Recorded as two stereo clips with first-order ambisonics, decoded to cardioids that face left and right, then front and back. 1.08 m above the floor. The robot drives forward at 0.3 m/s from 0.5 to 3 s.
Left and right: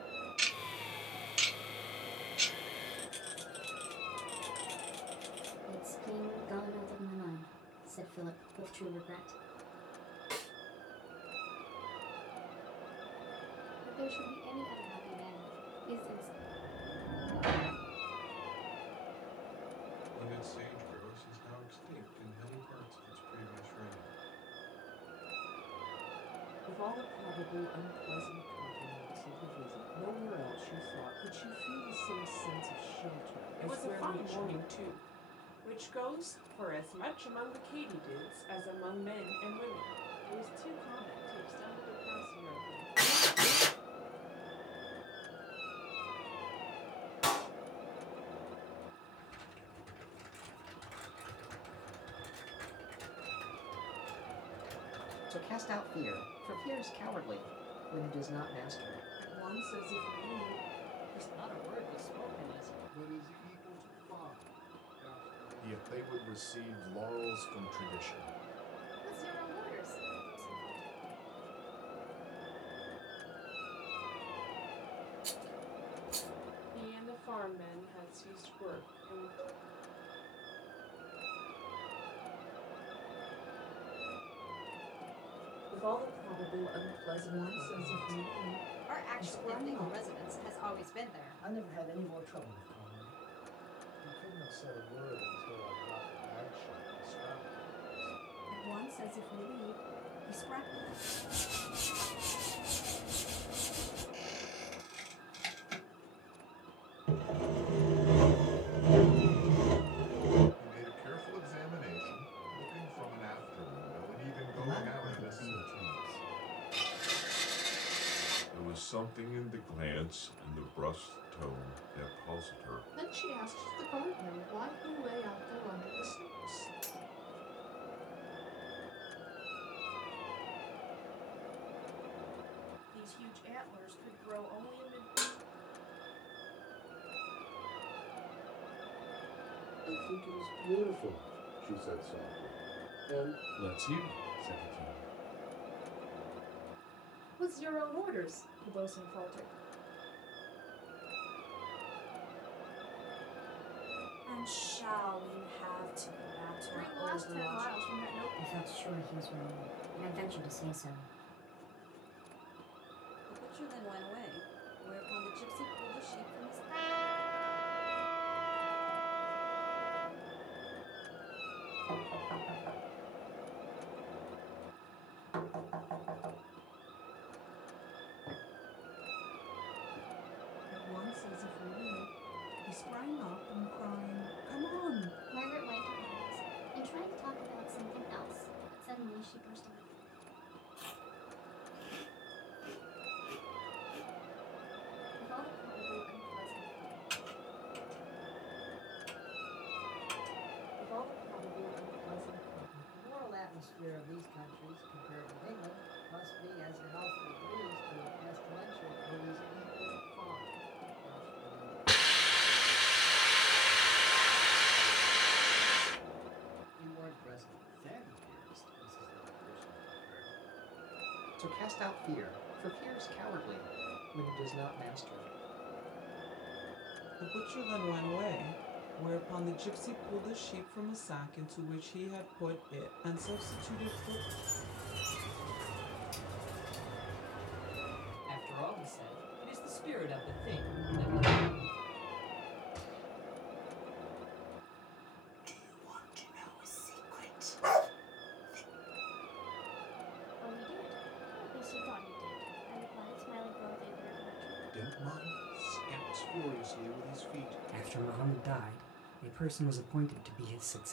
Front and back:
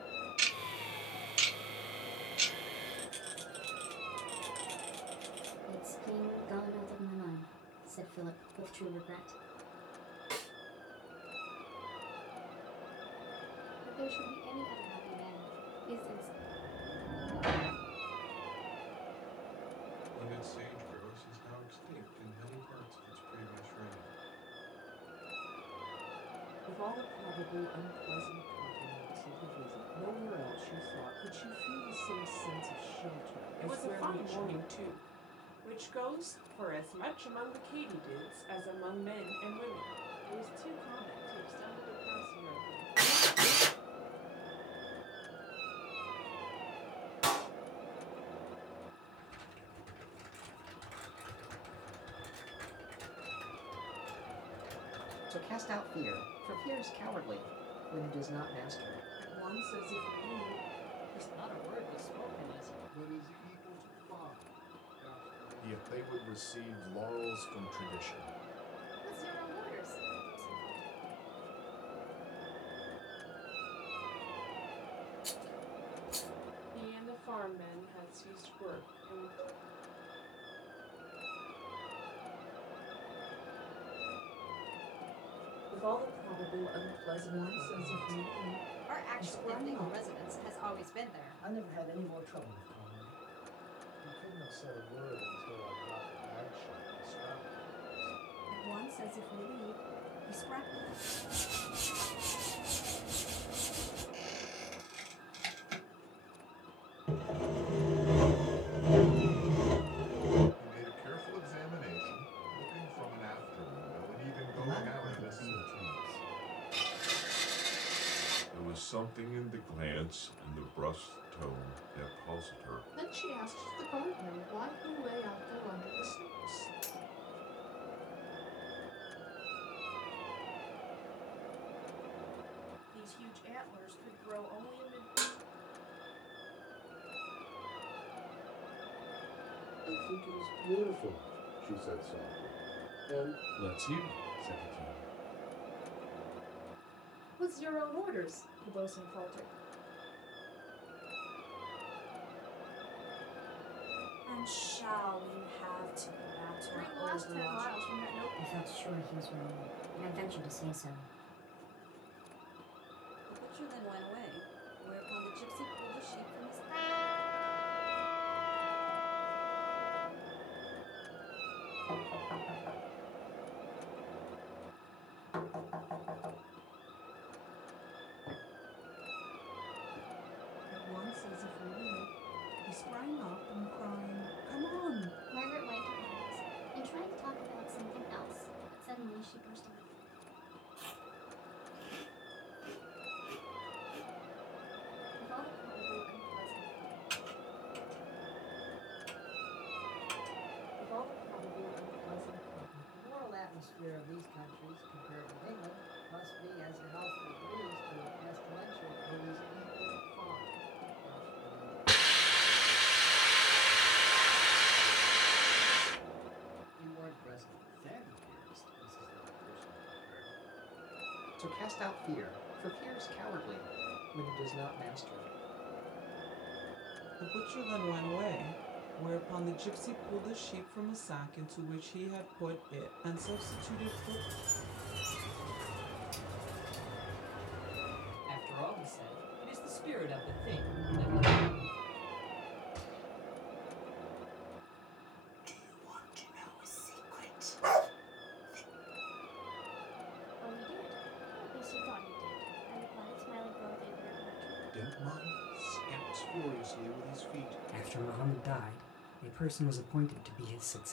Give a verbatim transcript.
It's clean gone out of my mind, said Philip with true regret. If there should be any unhappy man, is instinct. Even sage-grouse is now extinct in many parts of its previous reign. Of all the probably unpleasant compliments of the visit, nowhere else, she thought, could she feel the same sense of shelter as where we were. It was a fine morning, too, which goes for as much among the katydids as among men and women. It was too common to have stumbled across Europe. So cast out fear, for fear is cowardly when it is not mastered. At once, as if we just not a word was spoken as but is equal to five. Yet they would receive laurels from tradition. What's your own orders? He and the farm men had ceased work and with all the probable unpleasant ones as if we our actual legal residence has always been there. I never had any more trouble with Conrad. You couldn't have said a word until I got the bag shot and scrapped it. At once, as if relieved, he scrapped it. Something in the glance and the brusque tone that puzzled her. Then she asked the gardener why he lay out there under the snakes. These huge antlers could grow only amid... I think it is beautiful, she said softly. And let's hear, said the king. What's your own orders? The bosun faltered. And shall we have to go back to our old lodge? Ten miles from that note. I felt sure he was wrong, and I ventured to say so. The butcher then went away, whereupon the gypsy pulled the sheep from his hand. As if relieved, he sprang up and crying, "Come on!" Margaret wiped her eyes and tried to talk about something else, but suddenly she burst out. With all the probable unpleasant With all the probable unpleasant the moral atmosphere of these countries, compared with England, must be as a healthful breeze to a pestilential breeze equal to fog. So cast out fear, for fear is cowardly when it is not mastered. The butcher then went away, whereupon the gypsy pulled a sheep from a sack into which he had put it and substituted for... After all, he said, it is the spirit of the thing that... Furiously with his feet. After Muhammad died, a person was appointed to be his successor.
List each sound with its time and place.
0.4 s ticking: 155° right, 0.5 m; by 2.5 s 170° right, 1.1 m
2.9 s a bell: 155° left, 0.9 m
5.7 s a woman speaking: 170° right, 0.8 m
10.3 s a snare drum: 175° right, 2 m
13.8 s a woman speaking: 110° right, 1.2 m
16.4 s a sliding door: 100° right, 0.8 m
20.1 s a man speaking: 160° left, 1.4 m
26.7 s a woman speaking: 130° left, 0.9 m
33.6 s a woman speaking: 160° left, 1.2 m
40.2 s a woman speaking: 130° left, 1.1 m
43.0 s a drill: 170° left, 0.9 m
47.2 s a clap: straight behind, 1.5 m
49.1 s crumpling: 165° right, 1.8 m
55.3 s a man speaking: 130° left, 1.1 m
59.2 s a woman speaking: 155° left, 1.2 m
61.4 s a man speaking: 25° left, 0.6 m
62.9 s a man speaking: 145° right, 0.8 m
65.6 s a man speaking: 35° right, 0.5 m
69.0 s a woman speaking: 130° right, 0.8 m
75.2 s a rattle: 100° right, 0.7 m
76.7 s a woman speaking: straight behind, 1.5 m
79.4 s a cowbell: 150° left, 1.1 m
85.7 s a woman speaking: 155° right, 1.5 m
87.1 s a woman speaking: 170° right, 1.6 m
88.9 s a woman speaking: 170° left, 0.7 m
91.4 s a man speaking: 175° right, 1.9 m
94.0 s a man speaking: 120° right, 1.2 m
98.5 s a woman speaking: 60° left, 0.6 m
100.7 s a whoosh: 135° left, 1.2 m
104.1 s a squeak: 160° right, 1.2 m
107.1 s sawing: 95° right, 0.8 m
110.6 s a man speaking: 135° right, 1.5 m
114.6 s a man speaking: 155° right, 1.5 m
116.7 s a blender: 170° right, 1.7 m
118.5 s a man speaking: 145° left, 0.8 m
123.0 s a woman speaking: 80° right, 0.6 m
126.8 s a dropped coin: straight ahead, 0.6 m
132.9 s a woman speaking: 110° right, 1.1 m
135.2 s dishes clattering: 155° left, 0.7 m
139.9 s a man speaking: 105° right, 1.3 m
143.6 s a man speaking: 130° left, 1.0 m
147.4 s a woman speaking: 100° right, 0.8 m
154.3 s a woman speaking: 135° right, 1.3 m
156.7 s a woman speaking: 140° right, 1.5 m
158.4 s a woman speaking: straight behind, 1.6 m
163.3 s a woman speaking: 170° right, 0.6 m
166.7 s a trumpet: 45° right, 0.5 m
171.9 s knocking: 90° right, 0.7 m
178.3 s footsteps: 20° right, 1.1 m; by 180.1 s 120° right, 1.4 m
180.7 s a woman speaking: 85° left, 0.7 m
185.3 s a woman speaking: 140° left, 1.2 m
190.8 s chewing: 140° left, 0.9 m
195.2 s a woman speaking: 120° left, 1.1 m
197.1 s typing on a keyboard: 145° right, 1.2 m
200.8 s a woman speaking: straight behind, 1.8 m
202.9 s a man speaking: 145° right, 1.3 m
209.0 s a man speaking: 160° left, 0.8 m
211.9 s a hiss: 170° left, 1.6 m
216.8 s a man speaking: 130° right, 0.7 m
221.4 s a man speaking: 80° right, 0.6 m
227.2 s a woman speaking: 145° left, 0.7 m
233.2 s a squeak: 165° left, 1.1 m
238.3 s a man speaking: 170° right, 1.8 m
240.3 s a sliding door: straight behind, 2.0 m
242.8 s a gunshot: 170° right, 1.9 m
245.4 s whispering: 125° right, 0.8 m
247.6 s a dog barking: 175° left, 1.2 m
250.4 s a woman speaking: 110° left, 0.8 m
254.7 s a man speaking: 135° right, 0.6 m
257.7 s a man speaking: 45° right, 0.5 m